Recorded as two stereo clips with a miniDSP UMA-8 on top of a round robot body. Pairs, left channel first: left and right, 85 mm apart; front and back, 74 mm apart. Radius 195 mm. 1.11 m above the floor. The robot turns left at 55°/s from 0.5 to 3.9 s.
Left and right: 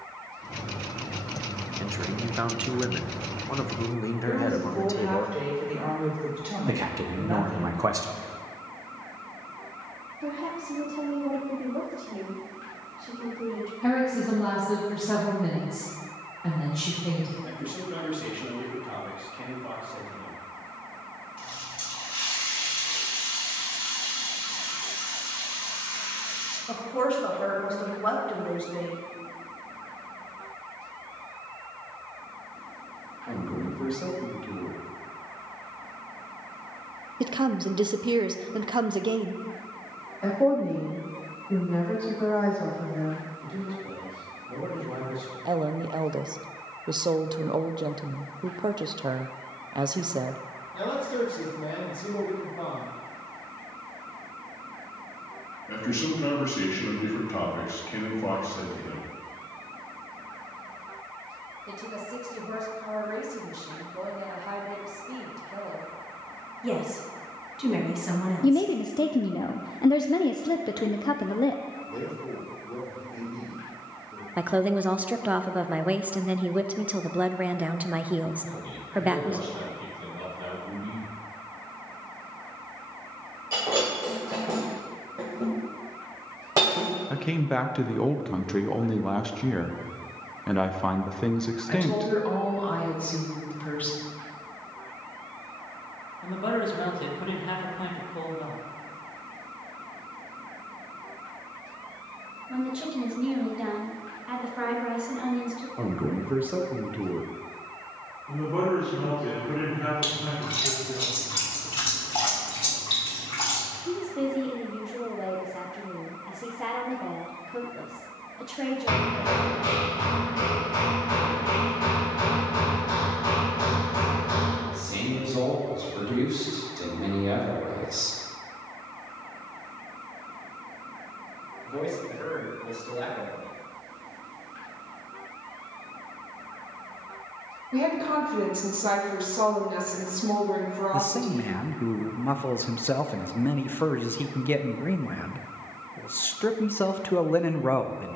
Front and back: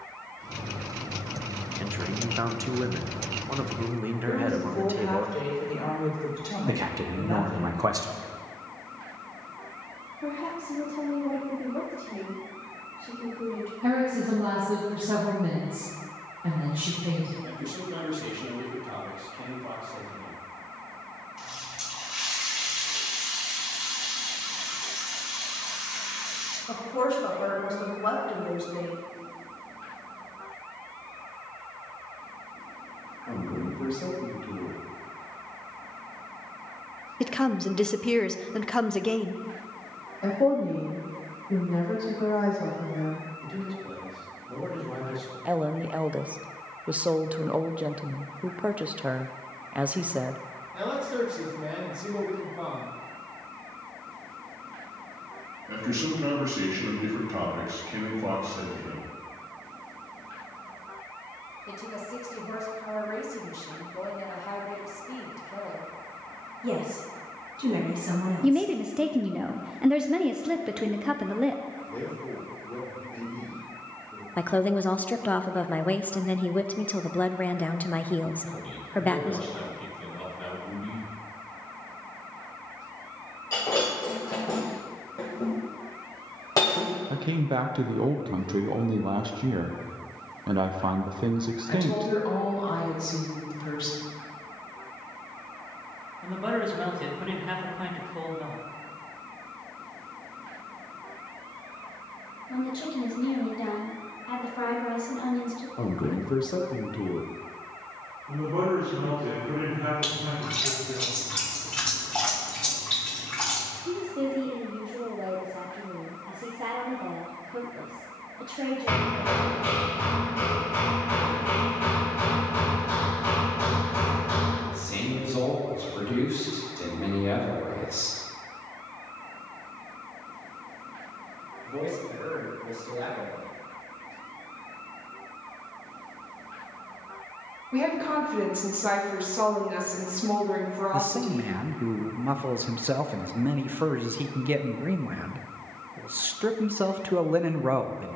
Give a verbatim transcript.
Entering, he found two women, one of whom leaned her head During the upon the full table. half-day for the Armored Group The Potomac, captain ignored my nothing. question. Perhaps you will tell me why nobody looked at you, she concluded. Paroxysm lasted for several minutes, and then she fainted. After some conversation on different topics, Cannon Fox said to me, Of course the heart must have leapt in those days. I'm going for a selfie with your work. It comes and disappears and comes again. Eponine, who never took her eyes off of him. Into his place, lowered his wife's... Ellen, the eldest, was sold to an old gentleman who purchased her, as he said. Now let's search this man and see what we can find. After some conversation on different topics, Cannon Fox said to him, It took a sixty horsepower racing machine going at a high rate of speed to kill her. Yes, to marry someone else. You may be mistaken, you know, and there's many a slip between the cup and the lip. Therefore, what may be? My clothing was all stripped off above my waist, and then he whipped me till the blood ran down to my heels. Honey, her back was... how to pick them up now, Ruby. I came back to the old country only last year, and I find the things extinct. I told her all I had seen in person. When the butter is melted, put in half a pint of cold milk. When the chicken is nearly done, add the fried rice and onions to... I'm going for a selfie tour. When the butter is melted, put in half a pint of cold milk. He was busy in the usual way this afternoon as he sat on the bed, coatless, a tray gently before him. The same result was produced in many other ways. The voice he heard will still echo in me. We have confidence in Cypher's sullenness and smoldering ferocity. The same man who muffles himself in as many furs as he can get in Greenland will strip himself to a linen robe and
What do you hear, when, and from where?
1.8 s a man speaking: 120° right, 0.8 m; by 5.3 s 125° left, 0.8 m
4.3 s a woman speaking: 20° right, 4 m
6.7 s a man speaking: 140° right, 0.7 m
10.2 s a woman speaking: 60° right, 3 m
13.8 s a woman speaking: 175° left, 1.5 m
17.4 s a man speaking: 160° right, 2.5 m
21.4 s a running tap: 100° left, 1.9 m
26.7 s a woman speaking: 20° left, 2.5 m
33.3 s a man speaking: 10° left, 2.0 m
37.2 s a woman speaking: 80° right, 0.6 m
40.2 s a woman speaking: 20° left, 3 m
43.4 s a man speaking: 90° right, 2.5 m
45.5 s a woman speaking: 110° right, 0.5 m
50.7 s a man speaking: 105° left, 2 m
55.7 s a man speaking: 140° left, 2.5 m
61.7 s a woman speaking: 45° right, 1.8 m
66.6 s a woman speaking: 175° right, 2.0 m
68.4 s a woman speaking: 100° left, 0.5 m
71.9 s a man speaking: 60° left, 3 m
74.4 s a woman speaking: 40° right, 0.7 m
78.4 s a man speaking: 75° right, 3.5 m
83.5 s breaking glass: 40° right, 1.7 m
87.1 s a man speaking: 175° left, 0.5 m
91.7 s a woman speaking: 20° left, 1.9 m
96.2 s a man speaking: 105° left, 1.7 m
102.5 s a woman speaking: 15° right, 1.9 m
105.8 s a man speaking: 20° right, 0.7 m
108.3 s a man speaking: 175° left, 4 m
110.0 s a splash: 70° left, 2.5 m
113.8 s a woman speaking: 175° right, 0.9 m
118.9 s hammering: 55° left, 3.5 m
124.7 s a man speaking: 55° right, 3 m
131.7 s a man speaking: 170° left, 2.5 m
137.7 s a woman speaking: 110° right, 1.7 m
140.9 s a man speaking: 135° left, 0.7 m